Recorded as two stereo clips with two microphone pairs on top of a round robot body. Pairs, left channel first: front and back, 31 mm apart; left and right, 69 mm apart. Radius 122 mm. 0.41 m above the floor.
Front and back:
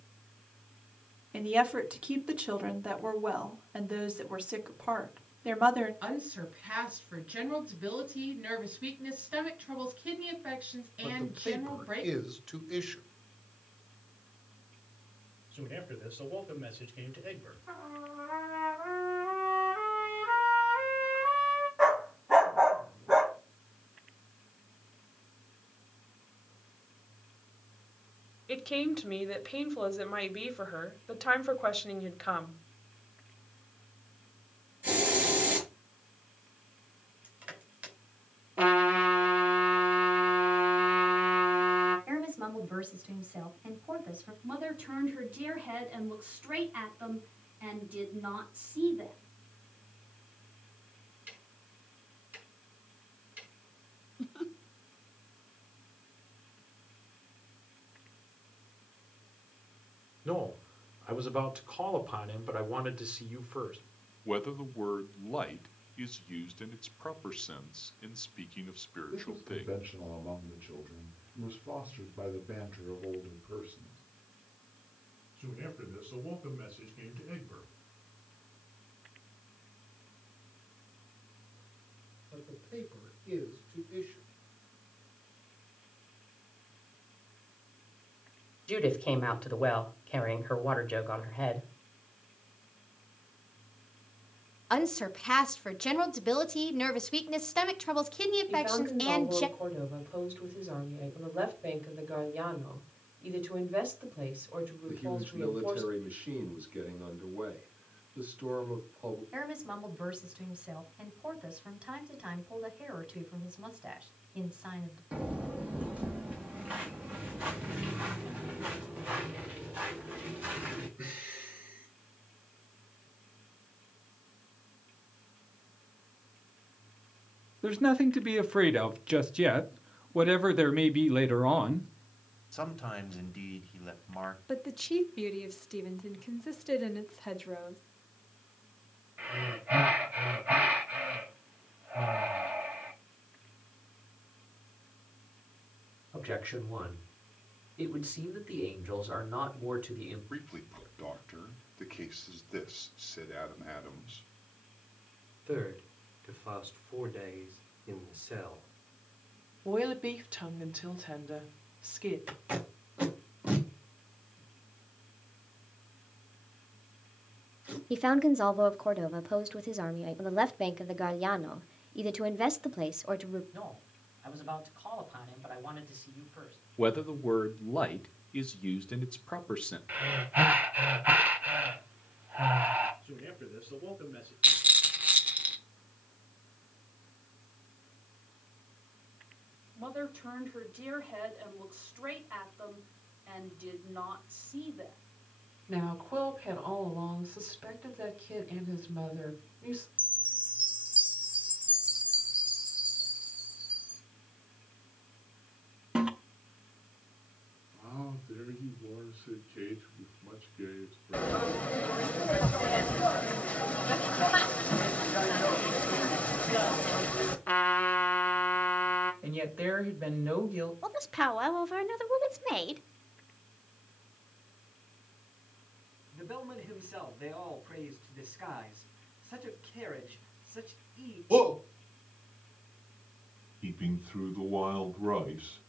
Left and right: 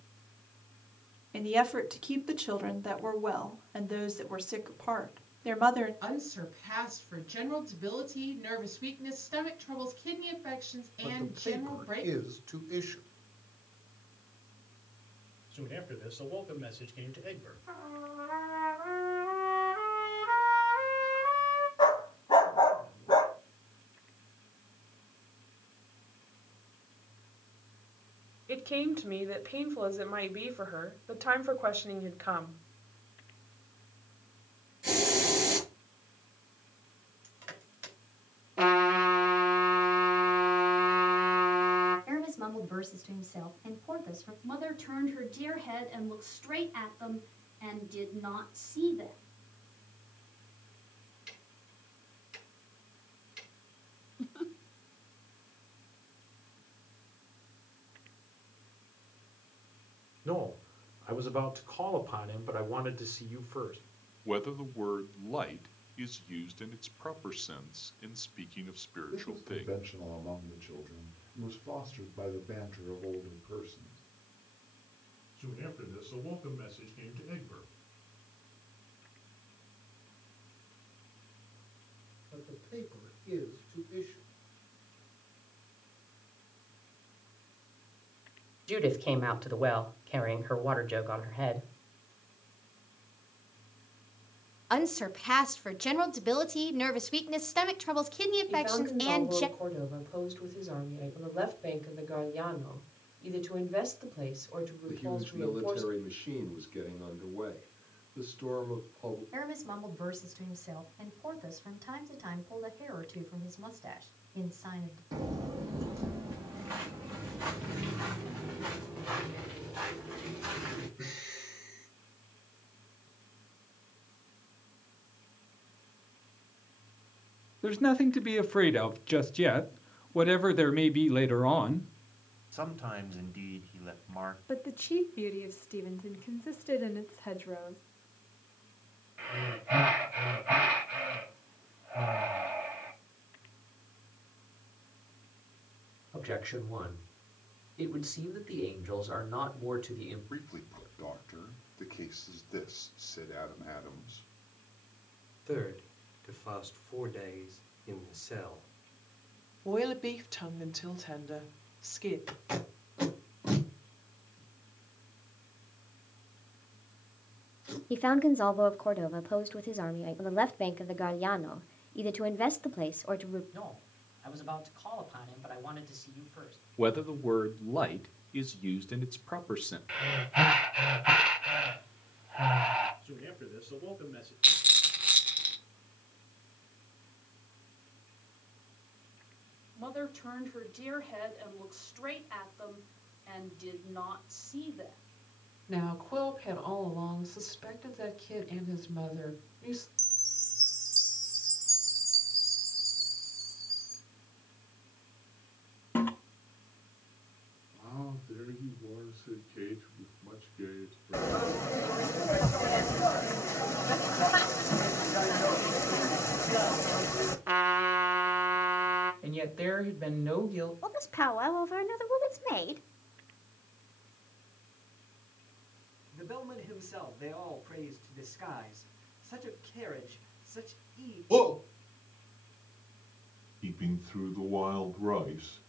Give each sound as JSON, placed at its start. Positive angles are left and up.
{"t": 1.3, "sound": "a woman speaking", "azimuth_deg": -150, "distance_m": 1.7}
{"t": 6.0, "sound": "a woman speaking", "azimuth_deg": -135, "distance_m": 3.5}
{"t": 11.0, "sound": "a man speaking", "azimuth_deg": -100, "distance_m": 1.5}
{"t": 15.5, "sound": "a man speaking", "azimuth_deg": -165, "distance_m": 3.5}
{"t": 17.7, "sound": "a trumpet", "azimuth_deg": -145, "distance_m": 6.0}
{"t": 21.8, "sound": "a dog barking", "azimuth_deg": 110, "distance_m": 1.0}
{"t": 28.5, "sound": "a woman speaking", "azimuth_deg": -70, "distance_m": 1.4}
{"t": 34.8, "sound": "a hiss", "azimuth_deg": -170, "distance_m": 4.5}
{"t": 37.2, "sound": "crushing", "azimuth_deg": -150, "distance_m": 4.0}
{"t": 38.6, "sound": "a trumpet", "azimuth_deg": -165, "distance_m": 5.5}
{"t": 42.1, "sound": "a woman speaking", "azimuth_deg": -155, "distance_m": 4.0}
{"t": 44.4, "sound": "a woman speaking", "azimuth_deg": -160, "distance_m": 5.0}
{"t": 51.3, "sound": "ticking", "azimuth_deg": -165, "distance_m": 4.5}
{"t": 54.2, "sound": "laughter", "azimuth_deg": 5, "distance_m": 0.9}
{"t": 60.2, "sound": "a man speaking", "azimuth_deg": -125, "distance_m": 1.9}
{"t": 64.2, "sound": "a man speaking", "azimuth_deg": -5, "distance_m": 1.0}
{"t": 69.1, "sound": "a man speaking", "azimuth_deg": -145, "distance_m": 6.0}
{"t": 75.4, "sound": "a man speaking", "azimuth_deg": -175, "distance_m": 3.0}
{"t": 82.3, "sound": "a man speaking", "azimuth_deg": -150, "distance_m": 3.5}
{"t": 88.7, "sound": "a woman speaking", "azimuth_deg": -15, "distance_m": 1.8}
{"t": 94.7, "sound": "a woman speaking", "azimuth_deg": -5, "distance_m": 1.1}
{"t": 98.5, "sound": "a woman speaking", "azimuth_deg": -165, "distance_m": 4.0}
{"t": 104.9, "sound": "a man speaking", "azimuth_deg": -155, "distance_m": 2.5}
{"t": 109.3, "sound": "a woman speaking", "azimuth_deg": -130, "distance_m": 2.5}
{"t": 115.1, "sound": "footsteps", "azimuth_deg": -130, "distance_m": 1.3}
{"t": 121.0, "sound": "breathing", "azimuth_deg": -170, "distance_m": 4.5}
{"t": 127.6, "sound": "a man speaking", "azimuth_deg": 175, "distance_m": 0.8}
{"t": 132.5, "sound": "a man speaking", "azimuth_deg": -55, "distance_m": 1.5}
{"t": 134.5, "sound": "a woman speaking", "azimuth_deg": 55, "distance_m": 1.1}
{"t": 139.2, "sound": "breathing", "azimuth_deg": -155, "distance_m": 3.0}
{"t": 146.1, "sound": "a man speaking", "azimuth_deg": -160, "distance_m": 4.5}
{"t": 150.3, "sound": "a man speaking", "azimuth_deg": 100, "distance_m": 1.3}
{"t": 155.5, "sound": "a man speaking", "azimuth_deg": -175, "distance_m": 2.0}
{"t": 159.7, "sound": "a woman speaking", "azimuth_deg": -170, "distance_m": 1.6}
{"t": 162.3, "sound": "tape being pulled", "azimuth_deg": -155, "distance_m": 2.5}
{"t": 167.9, "sound": "a woman speaking", "azimuth_deg": 145, "distance_m": 0.8}
{"t": 173.5, "sound": "a man speaking", "azimuth_deg": -170, "distance_m": 3.5}
{"t": 176.8, "sound": "a man speaking", "azimuth_deg": 5, "distance_m": 0.9}
{"t": 179.9, "sound": "breathing", "azimuth_deg": -165, "distance_m": 1.0}
{"t": 183.0, "sound": "a man speaking", "azimuth_deg": -165, "distance_m": 5.5}
{"t": 184.4, "sound": "a rattle", "azimuth_deg": -150, "distance_m": 1.0}
{"t": 189.8, "sound": "a woman speaking", "azimuth_deg": -170, "distance_m": 3.0}
{"t": 195.7, "sound": "a woman speaking", "azimuth_deg": 180, "distance_m": 3.0}
{"t": 200.0, "sound": "a chime", "azimuth_deg": -140, "distance_m": 4.0}
{"t": 205.9, "sound": "a toilet flushing", "azimuth_deg": 140, "distance_m": 1.0}
{"t": 207.7, "sound": "a man speaking", "azimuth_deg": -155, "distance_m": 5.5}
{"t": 211.1, "sound": "frying", "azimuth_deg": 35, "distance_m": 1.2}
{"t": 217.5, "sound": "a trumpet", "azimuth_deg": -30, "distance_m": 0.9}
{"t": 219.2, "sound": "a woman speaking", "azimuth_deg": -160, "distance_m": 2.5}
{"t": 220.8, "sound": "a woman speaking", "azimuth_deg": 100, "distance_m": 0.7}
{"t": 226.1, "sound": "a man speaking", "azimuth_deg": -145, "distance_m": 4.0}
{"t": 231.3, "sound": "a shout", "azimuth_deg": -155, "distance_m": 2.5}
{"t": 233.6, "sound": "a man speaking", "azimuth_deg": -155, "distance_m": 3.5}